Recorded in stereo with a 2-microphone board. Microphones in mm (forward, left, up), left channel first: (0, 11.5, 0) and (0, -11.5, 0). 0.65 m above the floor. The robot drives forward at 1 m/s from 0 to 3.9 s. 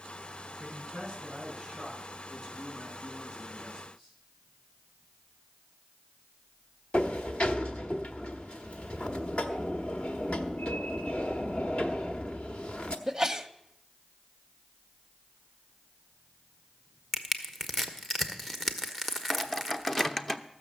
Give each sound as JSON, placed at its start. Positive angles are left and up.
{"t": 0.6, "sound": "a man speaking", "side_deg": 30, "distance_m": 5.5}
{"t": 6.9, "sound": "a sliding door", "side_deg": 55, "distance_m": 1.0}
{"t": 13.1, "sound": "a sneeze", "side_deg": -20, "distance_m": 0.8}
{"t": 17.1, "sound": "crushing", "side_deg": 10, "distance_m": 1.2}
{"t": 19.3, "sound": "a microwave", "side_deg": 10, "distance_m": 0.6}